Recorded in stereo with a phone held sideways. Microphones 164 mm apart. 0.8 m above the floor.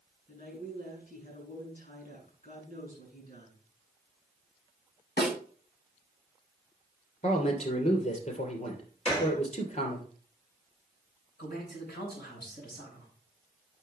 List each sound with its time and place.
0.3 s a woman speaking: 65° left (ahead or behind), 6.5 m
5.2 s a snare drum: 85° left, 7 m
7.2 s a man speaking: 50° left (ahead or behind), 3 m
9.1 s a gunshot: 35° left (ahead or behind), 3 m
11.4 s a man speaking: 70° left (ahead or behind), 5.5 m